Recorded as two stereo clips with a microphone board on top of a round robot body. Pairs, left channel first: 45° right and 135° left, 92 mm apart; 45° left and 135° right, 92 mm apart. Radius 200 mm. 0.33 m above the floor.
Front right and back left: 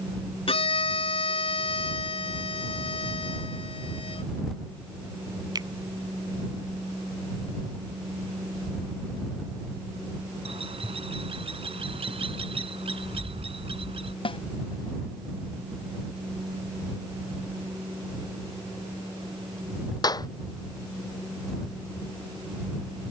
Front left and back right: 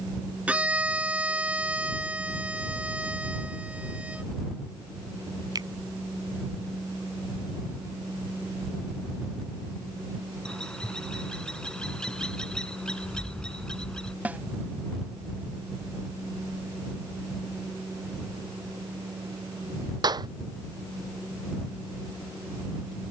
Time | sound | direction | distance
0.5 | a violin | 60° right | ?
5.5 | a finger snap | straight behind | ?
10.4 | a bird | 125° left | ?
14.2 | a snare drum | 60° right | ?
20.0 | a clap | 90° right | ?